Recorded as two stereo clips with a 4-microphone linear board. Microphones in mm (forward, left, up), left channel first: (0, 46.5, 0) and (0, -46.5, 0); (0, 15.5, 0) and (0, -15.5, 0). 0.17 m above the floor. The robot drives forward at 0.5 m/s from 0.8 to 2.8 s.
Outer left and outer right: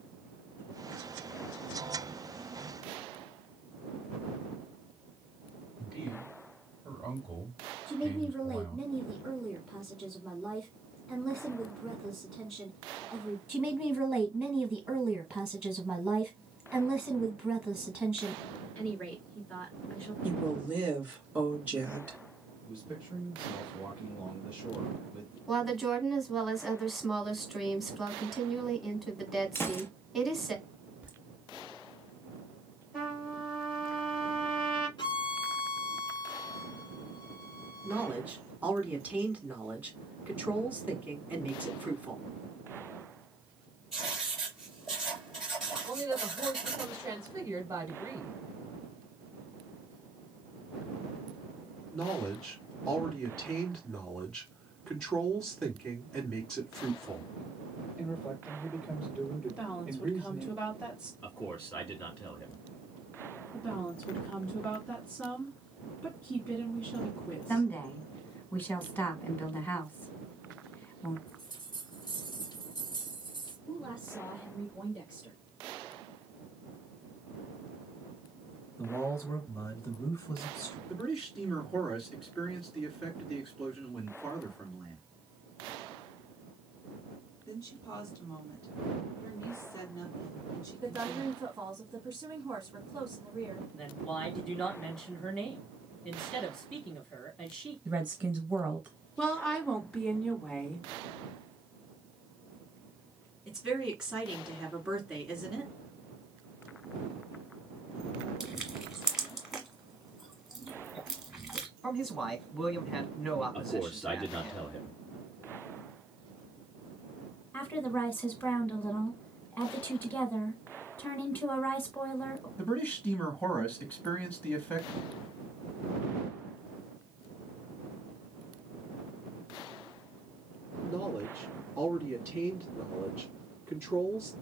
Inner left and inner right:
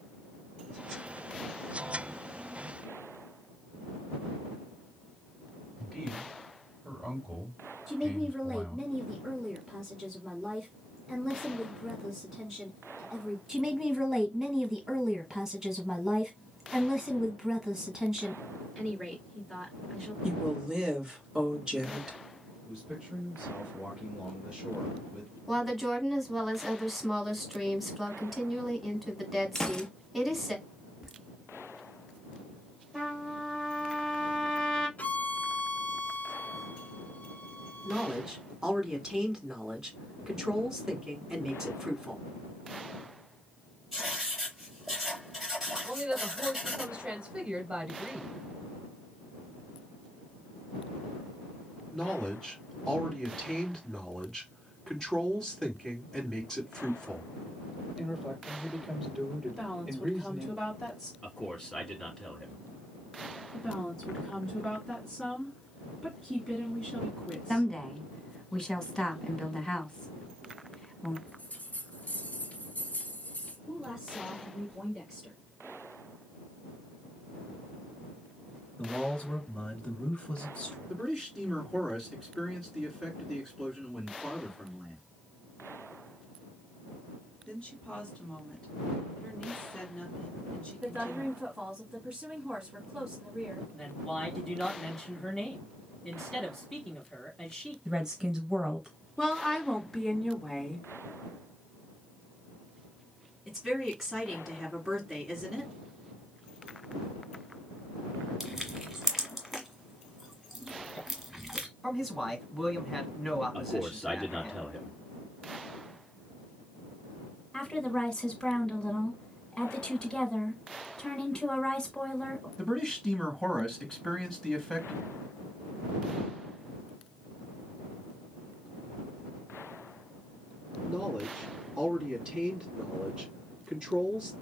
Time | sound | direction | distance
5.8 | a man speaking | 5° right (ahead or behind) | 3.5 m
7.9 | a woman speaking | centre (ahead or behind) | 1.8 m
13.5 | a woman speaking | 15° right (ahead or behind) | 1.5 m
18.8 | a woman speaking | 10° left (ahead or behind) | 2.5 m
20.2 | a woman speaking | 20° right (ahead or behind) | 2 m
22.7 | a man speaking | 10° right (ahead or behind) | 1.9 m
25.5 | a woman speaking | centre (ahead or behind) | 1.0 m
29.6 | a gunshot | 25° left (ahead or behind) | 0.5 m
31.0 | laughter | 10° right (ahead or behind) | 1.4 m
32.9 | a trumpet | centre (ahead or behind) | 2.5 m
35.0 | a violin | 60° left (ahead or behind) | 0.6 m
37.8 | a man speaking | 15° right (ahead or behind) | 1.3 m
43.9 | writing | centre (ahead or behind) | 3.5 m
45.9 | a woman speaking | 30° right (ahead or behind) | 1.1 m
51.9 | a man speaking | 5° left (ahead or behind) | 2 m
58.0 | a man speaking | 5° right (ahead or behind) | 3 m
59.5 | a woman speaking | 5° right (ahead or behind) | 2.5 m
61.2 | a man speaking | 15° left (ahead or behind) | 2.5 m
63.5 | a woman speaking | 15° left (ahead or behind) | 2.5 m
67.5 | a woman speaking | 20° left (ahead or behind) | 1.0 m
71.3 | a bell | 50° left (ahead or behind) | 1.0 m
73.7 | a woman speaking | 15° right (ahead or behind) | 2 m
78.8 | a man speaking | 30° left (ahead or behind) | 2.0 m
80.9 | a man speaking | centre (ahead or behind) | 2 m
87.5 | a woman speaking | 15° left (ahead or behind) | 1.7 m
90.8 | a woman speaking | 25° right (ahead or behind) | 1.8 m
93.7 | a woman speaking | 5° left (ahead or behind) | 1.1 m
97.8 | a woman speaking | 20° right (ahead or behind) | 1.3 m
99.2 | a woman speaking | 5° left (ahead or behind) | 1.7 m
103.5 | a woman speaking | 5° right (ahead or behind) | 2 m
108.4 | crushing | 5° right (ahead or behind) | 1.4 m
111.8 | a man speaking | 5° right (ahead or behind) | 1.1 m
113.5 | a man speaking | 5° left (ahead or behind) | 3 m
117.5 | a woman speaking | 20° left (ahead or behind) | 1.0 m
122.6 | a man speaking | 15° left (ahead or behind) | 1.1 m
130.8 | a man speaking | 25° right (ahead or behind) | 2.5 m